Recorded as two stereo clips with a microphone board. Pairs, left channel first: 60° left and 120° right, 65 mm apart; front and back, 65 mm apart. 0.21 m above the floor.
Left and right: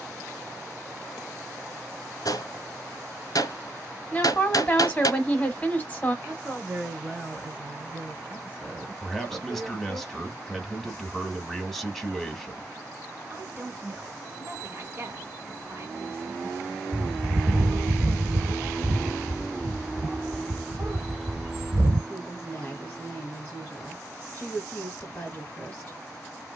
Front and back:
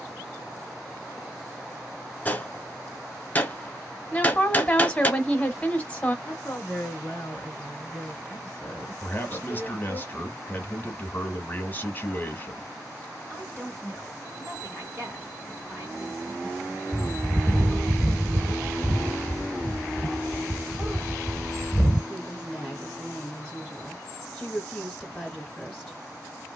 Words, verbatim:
Now, Farmer Bowser, when he had finished the song, that's all very well as a real episode. Perhaps Mister Nestor had hinted to her the real situation. I don't know. Nothing, I guess. Quietly said Mister Prudence nagged the same as usual. She refused to budge at first.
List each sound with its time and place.
2.2 s a gunshot: 65° left, 0.7 m
4.1 s a woman speaking: 35° left, 1.0 m
6.2 s a woman speaking: 70° right, 1.8 m
9.0 s a man speaking: 25° right, 1.1 m
13.3 s a woman speaking: 145° right, 2 m
16.9 s a bird: 115° right, 2 m
22.1 s a woman speaking: 80° left, 1.1 m